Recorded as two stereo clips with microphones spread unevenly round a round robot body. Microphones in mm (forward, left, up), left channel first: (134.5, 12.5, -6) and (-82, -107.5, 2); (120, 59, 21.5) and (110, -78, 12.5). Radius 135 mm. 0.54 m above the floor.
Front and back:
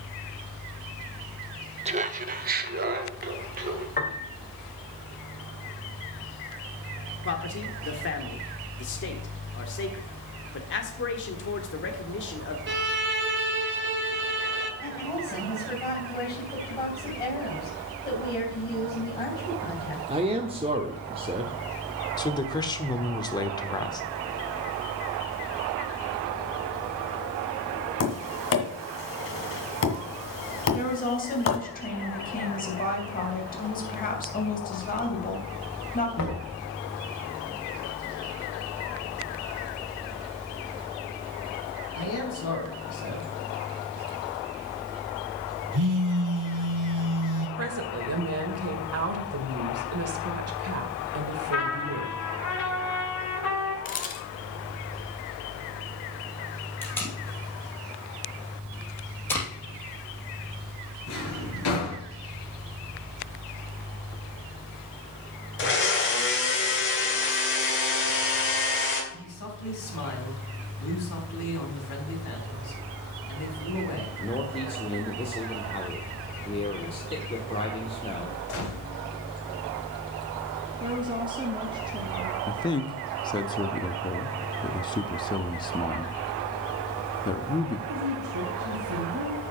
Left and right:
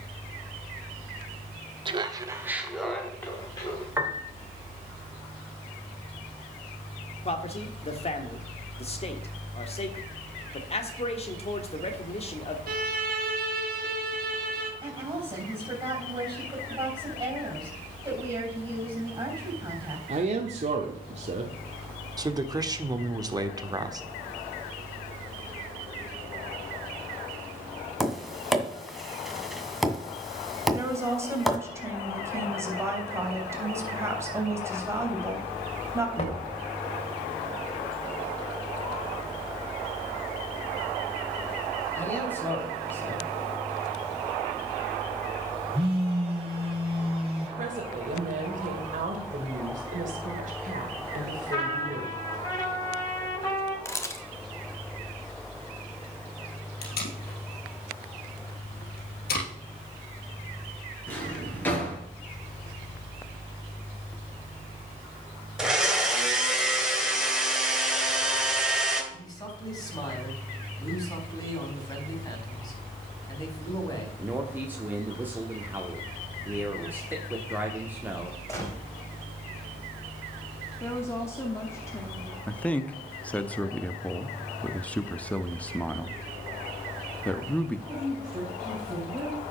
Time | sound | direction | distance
1.9 | laughter | 100° right | 0.9 m
4.0 | a piano | 25° right | 1.9 m
7.2 | a man speaking | 55° left | 1.5 m
12.7 | a violin | 105° right | 1.7 m
14.8 | a woman speaking | 35° right | 4 m
20.1 | a man speaking | 90° right | 1.0 m
22.2 | a man speaking | 40° right | 1.4 m
28.0 | tapping | 5° right | 2 m
30.7 | a woman speaking | 25° right | 3.5 m
36.2 | knocking | 50° left | 2.5 m
41.9 | a man speaking | 10° left | 4 m
45.7 | a phone buzzing | 170° right | 2.5 m
47.6 | a woman speaking | 130° right | 1.8 m
51.5 | a trumpet | 20° left | 5 m
53.9 | a camera shutter | 30° left | 1.5 m
56.8 | tape being pulled | 110° left | 2.5 m
61.1 | a drawer | 5° left | 4 m
65.6 | a blender | 10° right | 3 m
69.1 | a man speaking | 25° left | 4 m
74.2 | a man speaking | 25° right | 1.5 m
78.5 | a gunshot | 15° left | 3.5 m
80.8 | a woman speaking | 150° left | 1.0 m
82.5 | a man speaking | 15° left | 0.6 m
87.9 | a woman speaking | 160° right | 2 m